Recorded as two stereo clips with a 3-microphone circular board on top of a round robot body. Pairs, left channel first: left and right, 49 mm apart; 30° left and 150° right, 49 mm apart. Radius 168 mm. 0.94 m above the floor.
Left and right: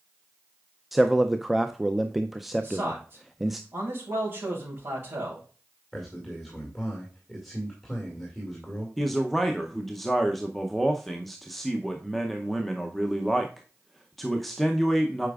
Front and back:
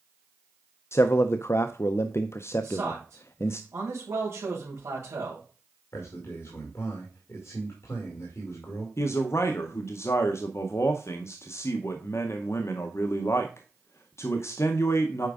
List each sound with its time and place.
0.9 s a man speaking: 5° right, 0.5 m
2.6 s a man speaking: 120° right, 3 m
5.9 s a man speaking: straight ahead, 2 m
9.0 s a man speaking: 5° left, 0.8 m